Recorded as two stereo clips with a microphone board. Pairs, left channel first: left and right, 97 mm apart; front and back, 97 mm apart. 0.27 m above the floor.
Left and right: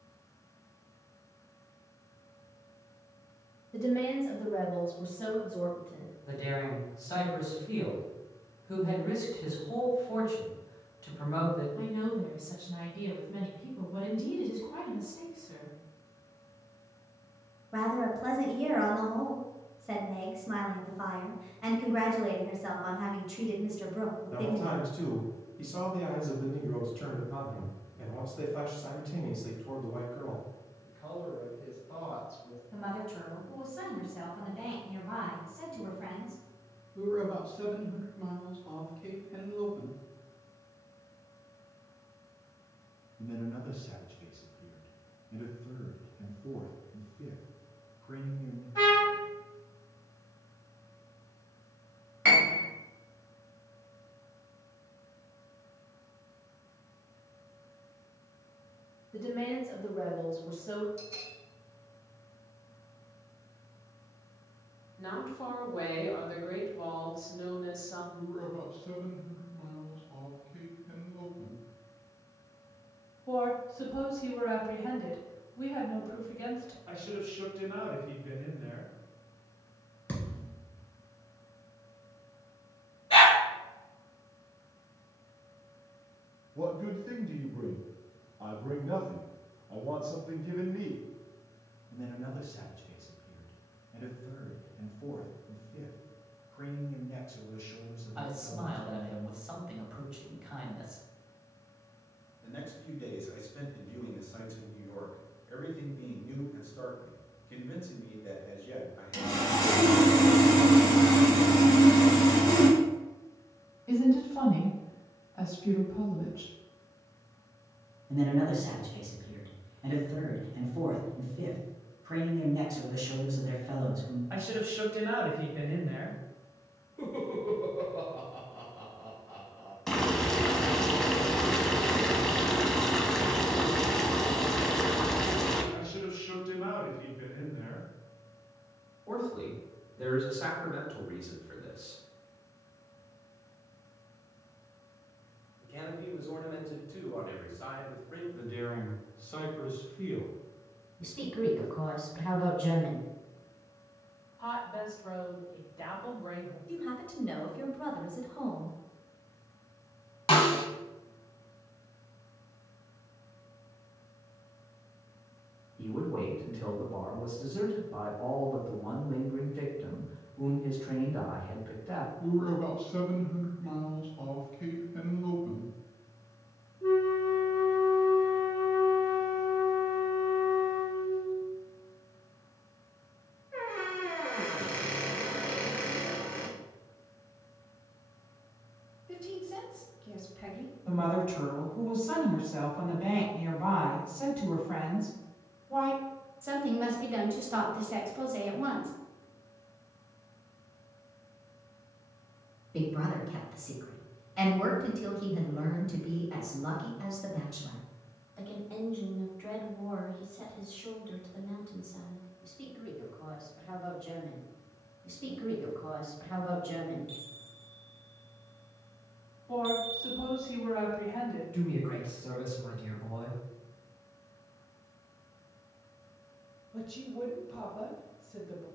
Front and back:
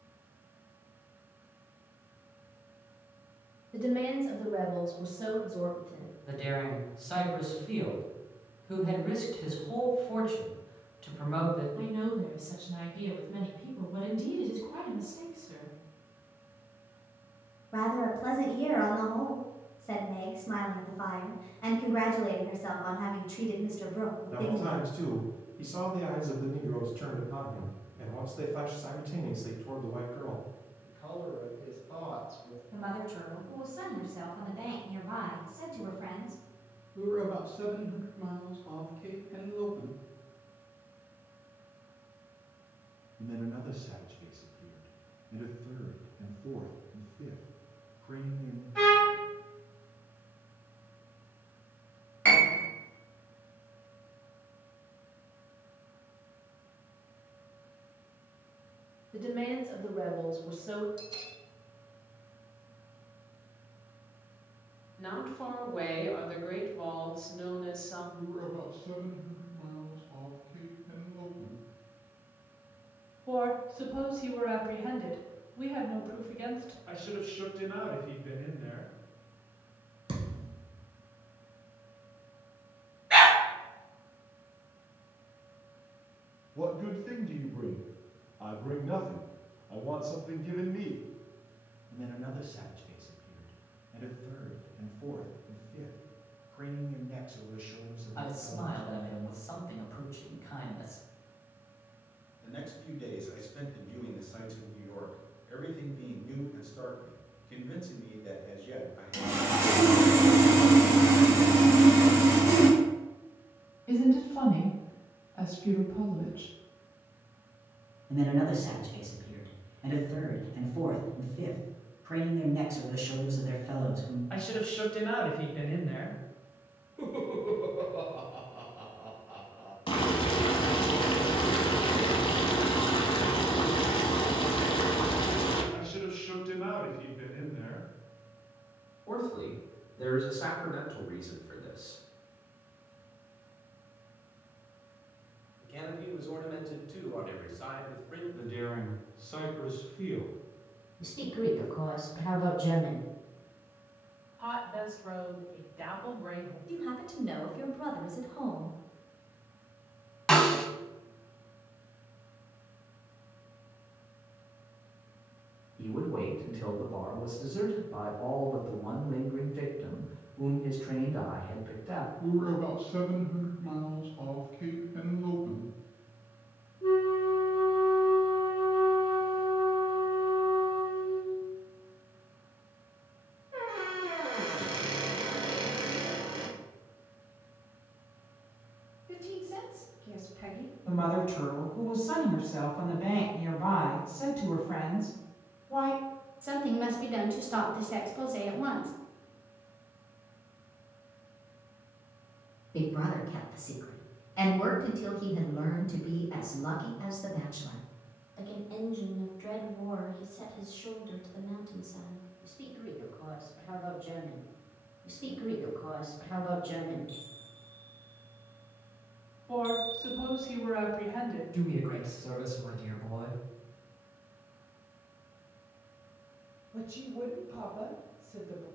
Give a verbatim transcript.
The demands of the rebels were so exorbitant. The daring Cyrus Field, who had risked his whole fortune to promote the... I know there is such an idea with many people, but indeed it is quite a mistake, sir. Rather a pleasant year on the whole, said Meg, smiling at the fire, and congratulating herself on having treated Mister Brooke with dignity. Several times, too, he saw the eyes of the Negroes turned upon him, and once they flashed simultaneously toward the white girl. The color of his thoughts was... The mother turtle, who was sunning herself on the bank nearby, said to her friends, we were about seven hundred miles off Cape Henlopen. And then another savage face appeared, and a third, and fourth, and fifth, praying in... The demands of the rebels were so... Not far away are the great vaults known as some... We were about seven hundred miles off Cape Henlopen. For, suppose he were apprehended, we had no proof against him. I should have shooked him out if he'd been in there. What good thing do you bring? I bring nothing. I want something given me. And then another savage face appeared, and a third, and fourth, and fifth, craning their necks over the shoulders of their fellows. I smiled at him with something approaching kindness. The next few days I spent in viewing the sights of New York, everything being new and startling, convincing me that as yet I had... Isn't it funny? asked Fyodor Pavlovitch. And then another savage face appeared, and a third, and fourth, and fifth, craning their necks over the shoulders of their fellows whom... I should have shooked him out if he'd been in there. I should have shooked him out if he'd been in there. Fourthly, there is a sacramental reason for this. The canopy was ornamented too on every side with fringe... The daring Cypress Field. You speak Greek, of course, but how about German? Hot vest robe, a dapple gray horse. Do you happen to know if your brother is at home? He would wait until the bar was deserted by all but the one lingering victim whom his trained eye had picked out. We were about seven hundred miles off Cape Henlopen. Fifteen cents? Guessed Peggy. The mother turtle, who was sunning herself on the bank nearby, said to her friends, why, something must be done to stop this expose at once. Big Brother kept the secret and worked until he had learned to be as lucky as the Bachelor. Like an engine of dread war, he set his shoulder to the mountainside. You speak Greek, of course, but how about German? You speak Greek, of course, but how about German? For, suppose he were apprehended. Do me a great service, my dear boy. But you wouldn't, Papa, said the boy.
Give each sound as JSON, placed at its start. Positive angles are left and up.
{"t": 3.7, "sound": "a woman speaking", "azimuth_deg": 110, "distance_m": 1.0}
{"t": 6.3, "sound": "a man speaking", "azimuth_deg": 80, "distance_m": 1.4}
{"t": 11.8, "sound": "a woman speaking", "azimuth_deg": 140, "distance_m": 1.9}
{"t": 17.7, "sound": "a woman speaking", "azimuth_deg": -10, "distance_m": 0.9}
{"t": 24.3, "sound": "a man speaking", "azimuth_deg": 150, "distance_m": 1.4}
{"t": 30.8, "sound": "a woman speaking", "azimuth_deg": 55, "distance_m": 1.4}
{"t": 32.7, "sound": "a woman speaking", "azimuth_deg": 170, "distance_m": 1.1}
{"t": 37.0, "sound": "a man speaking", "azimuth_deg": 145, "distance_m": 1.6}
{"t": 43.2, "sound": "a man speaking", "azimuth_deg": 150, "distance_m": 1.9}
{"t": 48.8, "sound": "a trumpet", "azimuth_deg": 85, "distance_m": 1.7}
{"t": 52.2, "sound": "a piano", "azimuth_deg": -40, "distance_m": 1.1}
{"t": 59.1, "sound": "a woman speaking", "azimuth_deg": 115, "distance_m": 1.0}
{"t": 61.0, "sound": "a bell", "azimuth_deg": -150, "distance_m": 0.5}
{"t": 65.0, "sound": "a woman speaking", "azimuth_deg": 80, "distance_m": 1.1}
{"t": 68.1, "sound": "a man speaking", "azimuth_deg": 175, "distance_m": 1.2}
{"t": 73.3, "sound": "a woman speaking", "azimuth_deg": 120, "distance_m": 1.2}
{"t": 76.9, "sound": "a man speaking", "azimuth_deg": -145, "distance_m": 1.5}
{"t": 80.1, "sound": "a thud", "azimuth_deg": 160, "distance_m": 1.0}
{"t": 83.1, "sound": "a dog barking", "azimuth_deg": 100, "distance_m": 1.5}
{"t": 86.5, "sound": "a man speaking", "azimuth_deg": -95, "distance_m": 1.4}
{"t": 91.9, "sound": "a man speaking", "azimuth_deg": 120, "distance_m": 1.1}
{"t": 98.2, "sound": "a man speaking", "azimuth_deg": -15, "distance_m": 1.0}
{"t": 102.4, "sound": "a man speaking", "azimuth_deg": 65, "distance_m": 1.2}
{"t": 109.1, "sound": "sawing", "azimuth_deg": 125, "distance_m": 1.1}
{"t": 113.9, "sound": "a woman speaking", "azimuth_deg": 55, "distance_m": 1.5}
{"t": 118.1, "sound": "a man speaking", "azimuth_deg": -130, "distance_m": 1.6}
{"t": 124.3, "sound": "a man speaking", "azimuth_deg": -65, "distance_m": 1.2}
{"t": 127.0, "sound": "laughter", "azimuth_deg": 135, "distance_m": 1.7}
{"t": 129.9, "sound": "boiling", "azimuth_deg": 5, "distance_m": 0.5}
{"t": 135.7, "sound": "a man speaking", "azimuth_deg": 80, "distance_m": 1.3}
{"t": 139.1, "sound": "a man speaking", "azimuth_deg": 5, "distance_m": 1.5}
{"t": 145.6, "sound": "a man speaking", "azimuth_deg": 80, "distance_m": 1.1}
{"t": 148.3, "sound": "a man speaking", "azimuth_deg": 60, "distance_m": 0.9}
{"t": 151.0, "sound": "a woman speaking", "azimuth_deg": 15, "distance_m": 1.4}
{"t": 154.4, "sound": "a woman speaking", "azimuth_deg": 110, "distance_m": 1.5}
{"t": 156.7, "sound": "a woman speaking", "azimuth_deg": 110, "distance_m": 0.9}
{"t": 160.3, "sound": "a snare drum", "azimuth_deg": 85, "distance_m": 0.5}
{"t": 165.8, "sound": "a man speaking", "azimuth_deg": 130, "distance_m": 1.6}
{"t": 172.2, "sound": "a man speaking", "azimuth_deg": 145, "distance_m": 1.1}
{"t": 176.8, "sound": "a flute", "azimuth_deg": 25, "distance_m": 0.7}
{"t": 183.5, "sound": "a squeak", "azimuth_deg": 165, "distance_m": 0.9}
{"t": 189.1, "sound": "a woman speaking", "azimuth_deg": 155, "distance_m": 1.5}
{"t": 190.8, "sound": "a woman speaking", "azimuth_deg": 35, "distance_m": 1.6}
{"t": 196.4, "sound": "a woman speaking", "azimuth_deg": -130, "distance_m": 1.0}
{"t": 202.7, "sound": "a woman speaking", "azimuth_deg": 10, "distance_m": 1.1}
{"t": 208.4, "sound": "a woman speaking", "azimuth_deg": 20, "distance_m": 1.2}
{"t": 212.4, "sound": "a woman speaking", "azimuth_deg": 155, "distance_m": 1.5}
{"t": 215.0, "sound": "a woman speaking", "azimuth_deg": 130, "distance_m": 1.6}
{"t": 217.1, "sound": "a chime", "azimuth_deg": 35, "distance_m": 0.9}
{"t": 219.5, "sound": "a woman speaking", "azimuth_deg": 95, "distance_m": 1.6}
{"t": 221.5, "sound": "a man speaking", "azimuth_deg": 145, "distance_m": 1.8}
{"t": 226.7, "sound": "a woman speaking", "azimuth_deg": 175, "distance_m": 1.1}